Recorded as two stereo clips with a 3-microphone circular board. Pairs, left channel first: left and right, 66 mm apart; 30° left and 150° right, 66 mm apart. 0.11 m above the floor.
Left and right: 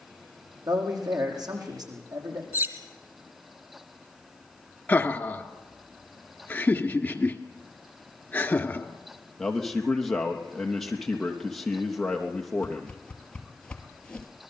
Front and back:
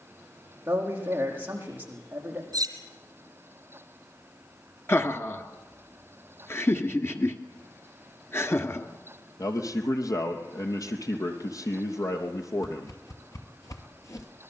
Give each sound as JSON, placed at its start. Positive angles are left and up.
{"t": 0.7, "sound": "a man speaking", "azimuth_deg": -90, "distance_m": 6.0}
{"t": 2.5, "sound": "cutlery clinking", "azimuth_deg": -140, "distance_m": 2.0}
{"t": 4.9, "sound": "laughter", "azimuth_deg": 40, "distance_m": 1.7}
{"t": 9.4, "sound": "a man speaking", "azimuth_deg": 5, "distance_m": 3.0}
{"t": 12.6, "sound": "a whoosh", "azimuth_deg": 15, "distance_m": 2.5}